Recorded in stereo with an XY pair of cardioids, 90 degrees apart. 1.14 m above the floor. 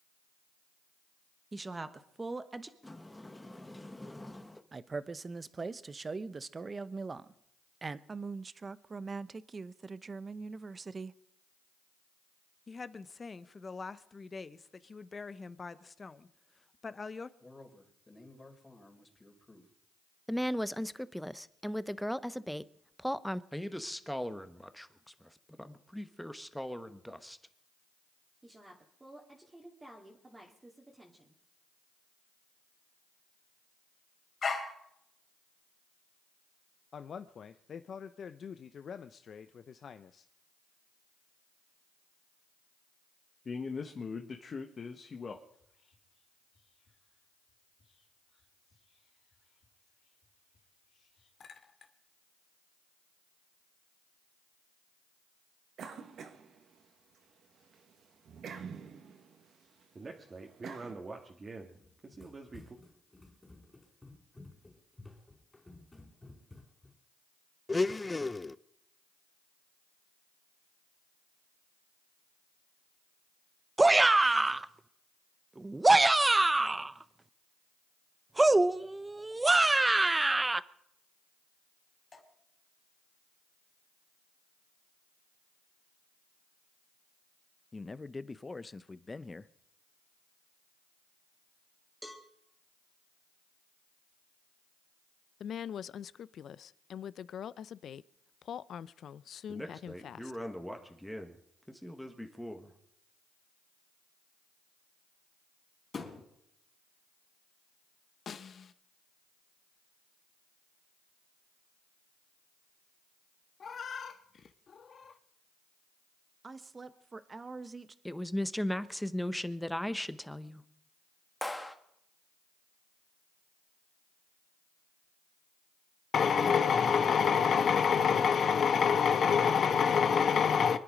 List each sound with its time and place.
1.5 s a woman speaking: 25° right, 1.2 m
2.8 s a sliding door: 10° left, 1.1 m
4.7 s a man speaking: 35° right, 0.9 m
8.1 s a woman speaking: 35° right, 0.7 m
12.7 s a woman speaking: 30° left, 0.9 m
17.4 s a man speaking: 20° left, 4 m
20.3 s a woman speaking: straight ahead, 0.7 m
23.5 s a man speaking: straight ahead, 1.3 m
28.4 s a woman speaking: 20° right, 2 m
34.4 s a dog barking: 50° left, 3 m
36.9 s a man speaking: 50° left, 0.6 m
43.5 s a man speaking: 40° left, 1.3 m
45.5 s whispering: 65° left, 3.5 m
51.4 s a clink: 55° left, 1.9 m
55.8 s a cough: 70° right, 1.7 m
60.0 s a man speaking: 35° right, 1.7 m
61.8 s running footsteps: 15° left, 5 m
67.7 s a blender: 20° left, 0.5 m
73.8 s a shout: 20° right, 0.6 m
82.1 s dripping: 40° left, 4 m
87.7 s a man speaking: 20° left, 0.7 m
92.0 s a cowbell: 5° right, 2.5 m
95.4 s a woman speaking: 60° left, 0.5 m
99.5 s a man speaking: straight ahead, 1.6 m
105.9 s a thud: 45° left, 3.5 m
108.3 s a snare drum: 55° left, 0.9 m
113.6 s a cat meowing: 50° left, 1.0 m
116.4 s a woman speaking: 30° right, 0.8 m
118.0 s a woman speaking: 5° left, 0.9 m
121.4 s a clap: 10° left, 1.6 m
126.1 s a drill: 50° left, 0.9 m